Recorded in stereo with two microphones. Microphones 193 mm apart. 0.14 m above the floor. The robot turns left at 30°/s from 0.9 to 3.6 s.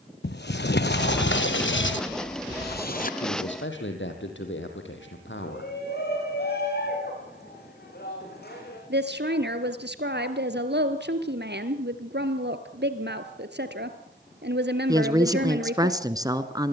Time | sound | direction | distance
0.2 | a sliding door | 115° left | 0.9 m
3.2 | a man speaking | 65° left (ahead or behind) | 4.5 m
5.4 | a shout | 55° left (ahead or behind) | 10 m
8.9 | a woman speaking | 60° right (ahead or behind) | 2.5 m
14.9 | a woman speaking | 20° right (ahead or behind) | 1.6 m